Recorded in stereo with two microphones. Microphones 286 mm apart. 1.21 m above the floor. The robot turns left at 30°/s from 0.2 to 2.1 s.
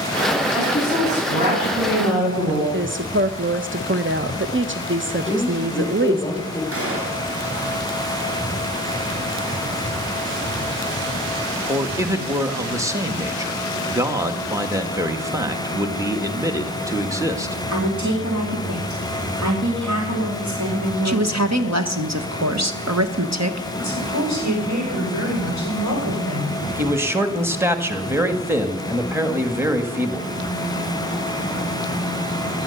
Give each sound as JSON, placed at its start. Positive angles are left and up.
{"t": 0.5, "sound": "a woman speaking", "azimuth_deg": -5, "distance_m": 10.0}
{"t": 2.7, "sound": "a woman speaking", "side_deg": -45, "distance_m": 0.6}
{"t": 5.3, "sound": "a man speaking", "side_deg": 10, "distance_m": 6.0}
{"t": 6.7, "sound": "a gunshot", "side_deg": -50, "distance_m": 4.0}
{"t": 11.7, "sound": "a man speaking", "side_deg": -10, "distance_m": 1.3}
{"t": 17.7, "sound": "a woman speaking", "side_deg": -80, "distance_m": 2.5}
{"t": 21.1, "sound": "a woman speaking", "side_deg": -65, "distance_m": 1.3}
{"t": 23.8, "sound": "a woman speaking", "side_deg": -85, "distance_m": 5.0}
{"t": 26.8, "sound": "a man speaking", "side_deg": -10, "distance_m": 1.4}